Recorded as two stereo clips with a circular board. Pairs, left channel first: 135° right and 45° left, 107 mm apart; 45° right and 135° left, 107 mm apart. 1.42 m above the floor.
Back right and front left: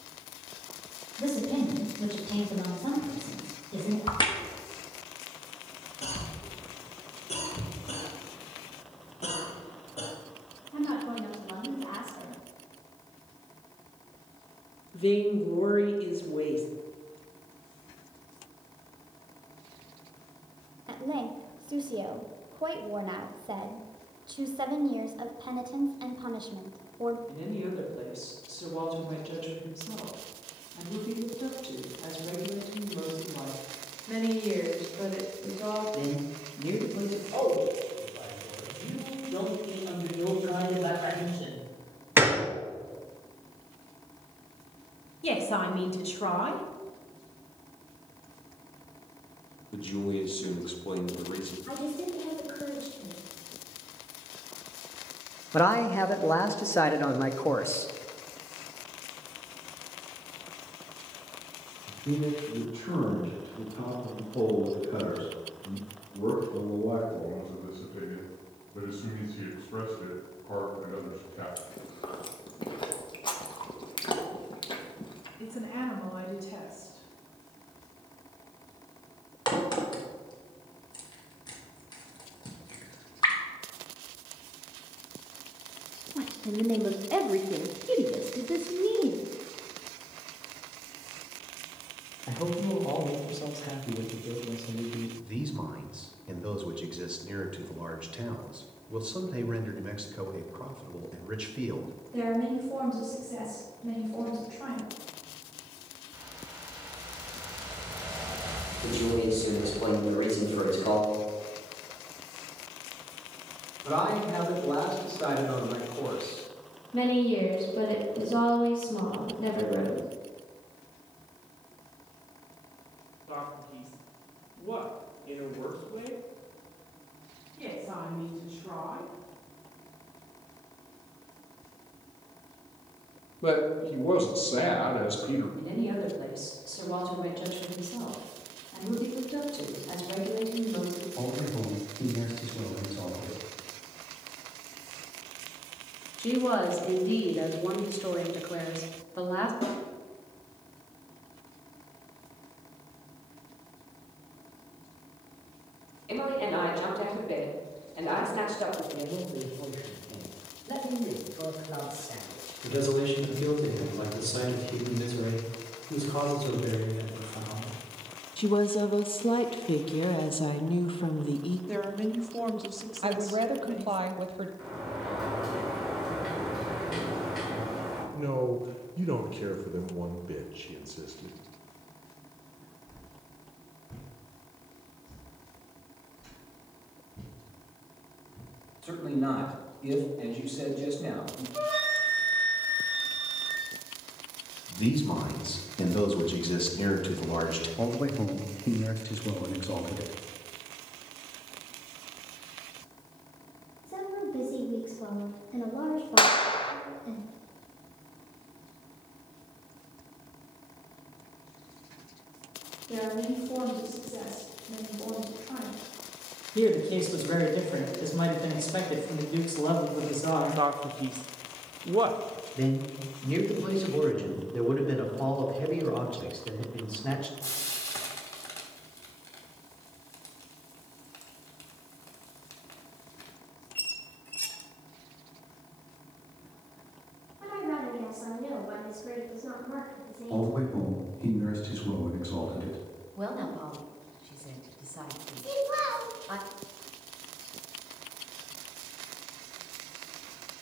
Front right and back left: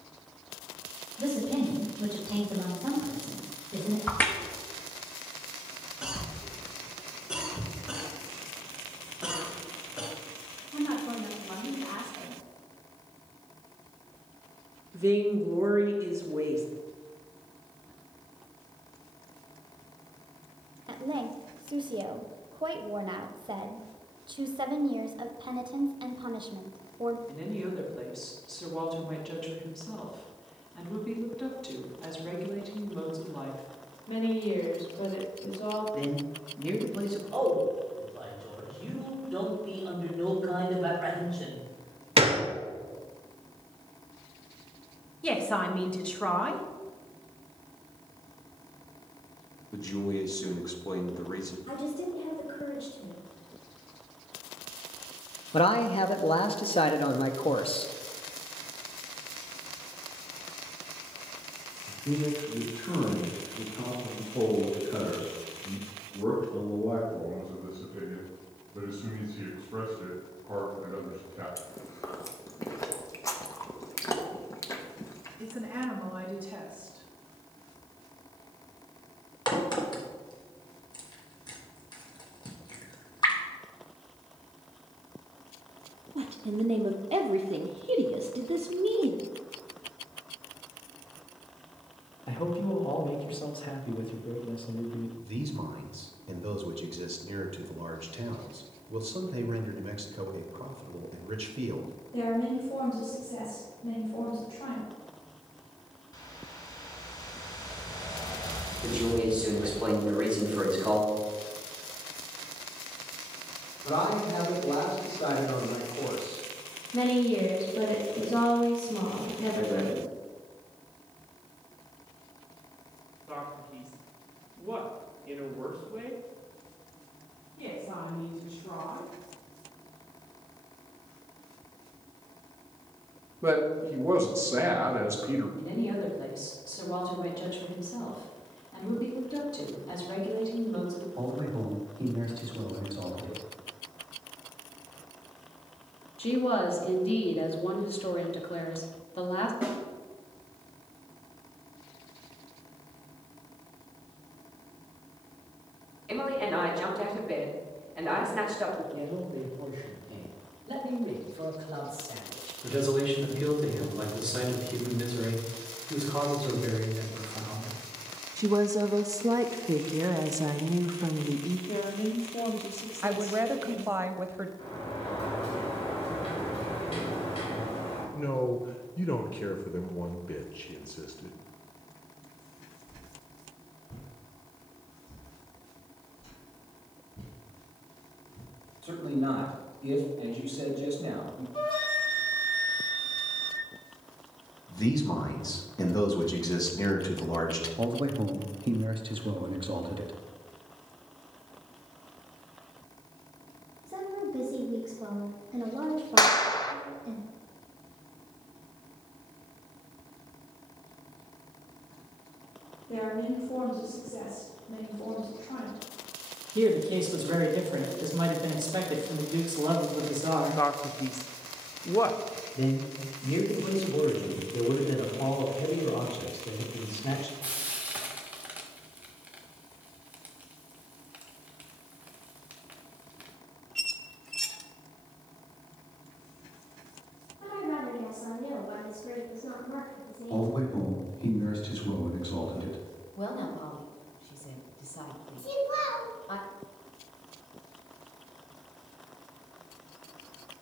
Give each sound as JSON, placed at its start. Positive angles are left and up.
{"t": 1.2, "sound": "a woman speaking", "azimuth_deg": 175, "distance_m": 2.5}
{"t": 4.1, "sound": "a crack", "azimuth_deg": -115, "distance_m": 1.0}
{"t": 6.0, "sound": "a cough", "azimuth_deg": -145, "distance_m": 1.5}
{"t": 10.7, "sound": "a woman speaking", "azimuth_deg": -95, "distance_m": 2.5}
{"t": 14.9, "sound": "a woman speaking", "azimuth_deg": -165, "distance_m": 1.5}
{"t": 20.9, "sound": "a woman speaking", "azimuth_deg": 90, "distance_m": 0.7}
{"t": 27.3, "sound": "a woman speaking", "azimuth_deg": -130, "distance_m": 3.0}
{"t": 34.1, "sound": "a woman speaking", "azimuth_deg": -40, "distance_m": 2.0}
{"t": 35.9, "sound": "a man speaking", "azimuth_deg": -130, "distance_m": 3.0}
{"t": 37.3, "sound": "a man speaking", "azimuth_deg": -130, "distance_m": 3.5}
{"t": 42.2, "sound": "a gunshot", "azimuth_deg": 115, "distance_m": 0.8}
{"t": 45.2, "sound": "a woman speaking", "azimuth_deg": -125, "distance_m": 1.2}
{"t": 49.7, "sound": "a man speaking", "azimuth_deg": -100, "distance_m": 1.1}
{"t": 51.7, "sound": "a woman speaking", "azimuth_deg": -70, "distance_m": 3.0}
{"t": 55.5, "sound": "a man speaking", "azimuth_deg": -70, "distance_m": 0.6}
{"t": 61.9, "sound": "a man speaking", "azimuth_deg": -105, "distance_m": 3.0}
{"t": 67.1, "sound": "a man speaking", "azimuth_deg": -175, "distance_m": 2.0}
{"t": 71.6, "sound": "chewing", "azimuth_deg": -100, "distance_m": 0.8}
{"t": 75.4, "sound": "a woman speaking", "azimuth_deg": -150, "distance_m": 3.0}
{"t": 79.5, "sound": "a crack", "azimuth_deg": -90, "distance_m": 1.4}
{"t": 86.2, "sound": "a woman speaking", "azimuth_deg": 120, "distance_m": 0.6}
{"t": 92.3, "sound": "a man speaking", "azimuth_deg": -80, "distance_m": 1.2}
{"t": 95.2, "sound": "a man speaking", "azimuth_deg": 125, "distance_m": 1.1}
{"t": 102.1, "sound": "a woman speaking", "azimuth_deg": -45, "distance_m": 3.0}
{"t": 106.1, "sound": "a whoosh", "azimuth_deg": -15, "distance_m": 1.6}
{"t": 108.8, "sound": "a man speaking", "azimuth_deg": -145, "distance_m": 3.0}
{"t": 113.8, "sound": "a man speaking", "azimuth_deg": -60, "distance_m": 3.5}
{"t": 116.9, "sound": "a woman speaking", "azimuth_deg": -95, "distance_m": 3.0}
{"t": 123.3, "sound": "a man speaking", "azimuth_deg": -145, "distance_m": 3.5}
{"t": 127.6, "sound": "a woman speaking", "azimuth_deg": -35, "distance_m": 3.5}
{"t": 133.4, "sound": "a man speaking", "azimuth_deg": -160, "distance_m": 1.4}
{"t": 135.6, "sound": "a woman speaking", "azimuth_deg": -95, "distance_m": 4.0}
{"t": 141.2, "sound": "a man speaking", "azimuth_deg": 175, "distance_m": 2.5}
{"t": 146.2, "sound": "a woman speaking", "azimuth_deg": -65, "distance_m": 1.2}
{"t": 149.6, "sound": "a snare drum", "azimuth_deg": -150, "distance_m": 3.0}
{"t": 156.1, "sound": "a woman speaking", "azimuth_deg": -140, "distance_m": 3.5}
{"t": 158.9, "sound": "a man speaking", "azimuth_deg": 175, "distance_m": 2.5}
{"t": 160.7, "sound": "a man speaking", "azimuth_deg": 165, "distance_m": 2.0}
{"t": 162.6, "sound": "a man speaking", "azimuth_deg": -145, "distance_m": 3.5}
{"t": 168.4, "sound": "a woman speaking", "azimuth_deg": -170, "distance_m": 0.5}
{"t": 171.7, "sound": "a woman speaking", "azimuth_deg": -45, "distance_m": 0.9}
{"t": 173.0, "sound": "a woman speaking", "azimuth_deg": 70, "distance_m": 0.6}
{"t": 174.6, "sound": "a sliding door", "azimuth_deg": -45, "distance_m": 2.5}
{"t": 178.1, "sound": "a man speaking", "azimuth_deg": 0, "distance_m": 0.7}
{"t": 182.9, "sound": "a whoosh", "azimuth_deg": -45, "distance_m": 3.5}
{"t": 188.8, "sound": "a man speaking", "azimuth_deg": 135, "distance_m": 1.9}
{"t": 191.5, "sound": "a flute", "azimuth_deg": -30, "distance_m": 2.5}
{"t": 194.7, "sound": "a man speaking", "azimuth_deg": -100, "distance_m": 1.2}
{"t": 197.8, "sound": "a man speaking", "azimuth_deg": 165, "distance_m": 0.9}
{"t": 203.9, "sound": "a woman speaking", "azimuth_deg": -175, "distance_m": 1.2}
{"t": 206.2, "sound": "a clap", "azimuth_deg": -95, "distance_m": 0.5}
{"t": 212.9, "sound": "a woman speaking", "azimuth_deg": -50, "distance_m": 2.0}
{"t": 216.6, "sound": "a man speaking", "azimuth_deg": 180, "distance_m": 2.0}
{"t": 220.6, "sound": "a man speaking", "azimuth_deg": 10, "distance_m": 0.5}
{"t": 222.6, "sound": "a man speaking", "azimuth_deg": -55, "distance_m": 1.7}
{"t": 227.4, "sound": "frying", "azimuth_deg": -165, "distance_m": 1.2}
{"t": 233.8, "sound": "a squeak", "azimuth_deg": -120, "distance_m": 0.7}
{"t": 237.4, "sound": "a woman speaking", "azimuth_deg": -40, "distance_m": 3.5}
{"t": 240.3, "sound": "a man speaking", "azimuth_deg": -70, "distance_m": 4.0}
{"t": 243.2, "sound": "a woman speaking", "azimuth_deg": -35, "distance_m": 1.5}
{"t": 245.4, "sound": "a child speaking", "azimuth_deg": -30, "distance_m": 2.0}